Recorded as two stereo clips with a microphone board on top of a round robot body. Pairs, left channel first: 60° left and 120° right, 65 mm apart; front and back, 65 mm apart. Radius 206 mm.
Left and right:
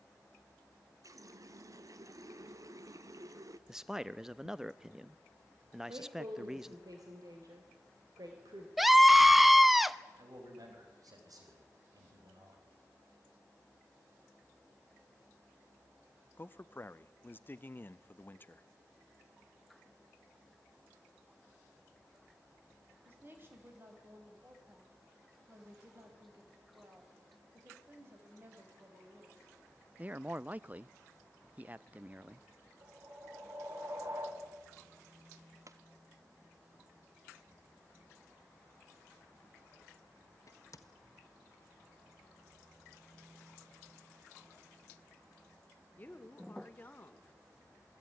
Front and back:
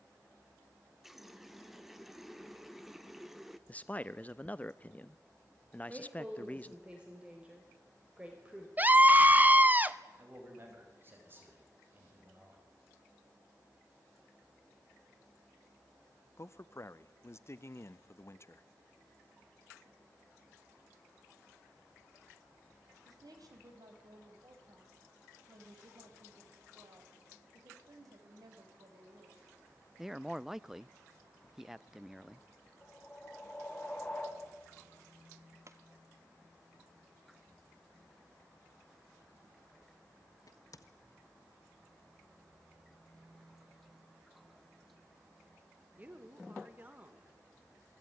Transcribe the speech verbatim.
The spider is of another opinion, and I Great suspect the reason. Facing danger. Great proof. I will remember, said the seal, and he went on. Gopher Prairie was digging in for the winter. The nation would not go with Volcom, when they did not think it well, because things have never been the worst. They are more likely, he added demurely. You are young.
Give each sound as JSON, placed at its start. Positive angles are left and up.
{"t": 1.0, "sound": "a running tap", "azimuth_deg": -95, "distance_m": 1.0}
{"t": 3.7, "sound": "a man speaking", "azimuth_deg": -45, "distance_m": 0.8}
{"t": 5.9, "sound": "a woman speaking", "azimuth_deg": -105, "distance_m": 3.5}
{"t": 8.8, "sound": "a scream", "azimuth_deg": 155, "distance_m": 1.4}
{"t": 10.2, "sound": "a man speaking", "azimuth_deg": -125, "distance_m": 5.0}
{"t": 16.4, "sound": "a man speaking", "azimuth_deg": 20, "distance_m": 0.9}
{"t": 23.1, "sound": "a woman speaking", "azimuth_deg": -175, "distance_m": 5.5}
{"t": 30.0, "sound": "a man speaking", "azimuth_deg": -100, "distance_m": 0.6}
{"t": 32.8, "sound": "a whoosh", "azimuth_deg": -75, "distance_m": 2.5}
{"t": 35.7, "sound": "a pop", "azimuth_deg": -145, "distance_m": 1.4}
{"t": 40.5, "sound": "a crack", "azimuth_deg": 25, "distance_m": 1.4}
{"t": 46.0, "sound": "a woman speaking", "azimuth_deg": 120, "distance_m": 2.5}